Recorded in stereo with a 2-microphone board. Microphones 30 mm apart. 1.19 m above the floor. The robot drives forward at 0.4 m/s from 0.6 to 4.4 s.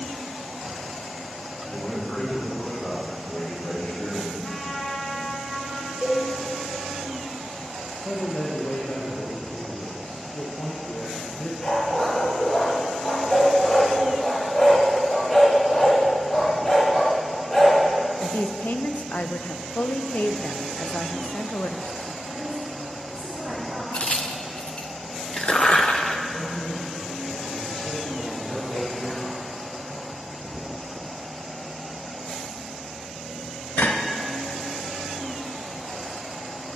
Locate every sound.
1.7 s a man speaking: 45° left (ahead or behind), 3.5 m; by 4.3 s 55° left (ahead or behind), 3 m
4.4 s a trumpet: 5° left (ahead or behind), 1.8 m
6.0 s a cowbell: 15° right (ahead or behind), 3 m
8.0 s a man speaking: 70° left (ahead or behind), 1.3 m
11.6 s a dog barking: 20° left (ahead or behind), 3.5 m
18.2 s a woman speaking: 70° left (ahead or behind), 0.5 m
22.3 s a woman speaking: 45° right (ahead or behind), 3 m
23.9 s a crack: 40° left (ahead or behind), 0.6 m
26.3 s a man speaking: 25° left (ahead or behind), 4 m
28.2 s a man speaking: 60° left (ahead or behind), 3.5 m
30.5 s knocking: 85° left, 0.8 m